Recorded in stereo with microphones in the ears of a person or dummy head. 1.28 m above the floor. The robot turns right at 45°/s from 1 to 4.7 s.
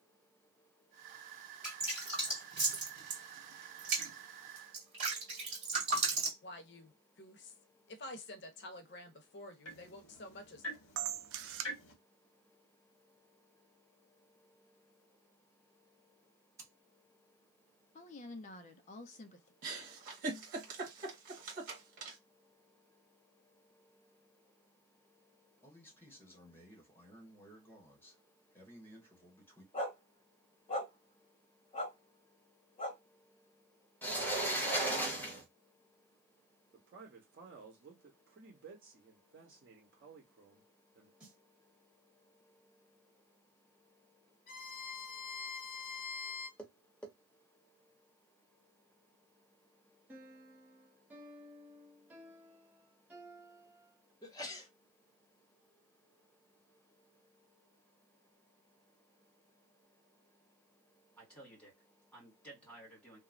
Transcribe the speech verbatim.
Why, you goose. If I send a telegram before you, they won't so much as... Pollyanna nodded, all sympathy. All these pieces are made of iron wire gauze, having the interval between... The private files looked at Pretty Betsy and fascinating polychrome, and... I tell you, Dick, I'm dead tired of doing...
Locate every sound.
1.6 s dripping: 10° right (ahead or behind), 2.0 m; by 6.3 s 30° right (ahead or behind), 2.0 m
6.4 s a woman speaking: 45° left (ahead or behind), 0.7 m
9.7 s ticking: 85° left, 1.1 m
11.0 s a camera shutter: 75° right (ahead or behind), 0.5 m
16.6 s scissors: 15° right (ahead or behind), 1.4 m
17.9 s a woman speaking: 45° left (ahead or behind), 0.6 m
19.6 s a giggle: 45° right (ahead or behind), 1.4 m
25.6 s a man speaking: 15° left (ahead or behind), 1.4 m
29.7 s a dog barking: 35° left (ahead or behind), 1.2 m
34.0 s a sliding door: 15° left (ahead or behind), 0.8 m
36.7 s a man speaking: 50° right (ahead or behind), 0.8 m
41.2 s a snare drum: centre (ahead or behind), 1.9 m
44.5 s a violin: 55° left (ahead or behind), 0.9 m
46.6 s tapping: centre (ahead or behind), 0.6 m
50.1 s a piano: 5° right (ahead or behind), 0.9 m
54.2 s a sneeze: 25° left (ahead or behind), 1.1 m
61.2 s a man speaking: 10° left (ahead or behind), 1.9 m